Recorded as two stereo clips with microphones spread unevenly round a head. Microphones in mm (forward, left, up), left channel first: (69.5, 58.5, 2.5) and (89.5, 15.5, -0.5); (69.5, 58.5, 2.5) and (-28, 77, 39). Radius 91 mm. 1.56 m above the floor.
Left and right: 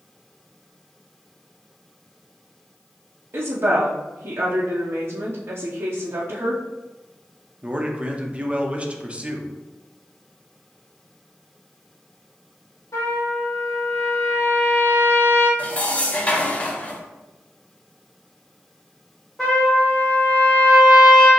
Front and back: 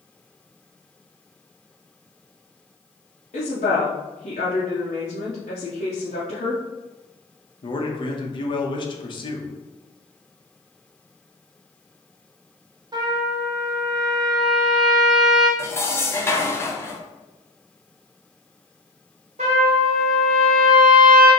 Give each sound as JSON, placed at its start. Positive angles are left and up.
{"t": 3.3, "sound": "a woman speaking", "azimuth_deg": -40, "distance_m": 0.7}
{"t": 7.6, "sound": "a man speaking", "azimuth_deg": 0, "distance_m": 0.8}
{"t": 12.9, "sound": "a trumpet", "azimuth_deg": 135, "distance_m": 0.9}
{"t": 15.6, "sound": "dishes clattering", "azimuth_deg": 65, "distance_m": 0.8}
{"t": 19.4, "sound": "a trumpet", "azimuth_deg": -155, "distance_m": 0.9}